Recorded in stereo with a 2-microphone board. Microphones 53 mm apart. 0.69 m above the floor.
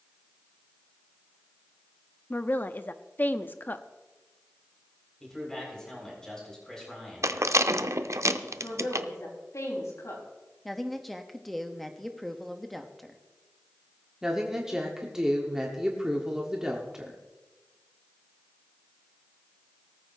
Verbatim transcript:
Marilla is a famous cook. He threw back his helmet just as Chris Ryan bounced off the porch. Marilla is a famous cook. Nothing that Jack could do met the approval of the doctor. Nothing that Jack could do met the approval of the doctor.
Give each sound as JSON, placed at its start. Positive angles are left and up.
{"t": 2.3, "sound": "a woman speaking", "side_deg": 35, "distance_m": 0.7}
{"t": 5.2, "sound": "a man speaking", "side_deg": 10, "distance_m": 7.5}
{"t": 7.2, "sound": "a rattle", "side_deg": -65, "distance_m": 0.6}
{"t": 8.6, "sound": "a woman speaking", "side_deg": 70, "distance_m": 5.0}
{"t": 10.7, "sound": "a woman speaking", "side_deg": 0, "distance_m": 1.0}
{"t": 14.2, "sound": "a woman speaking", "side_deg": -10, "distance_m": 1.5}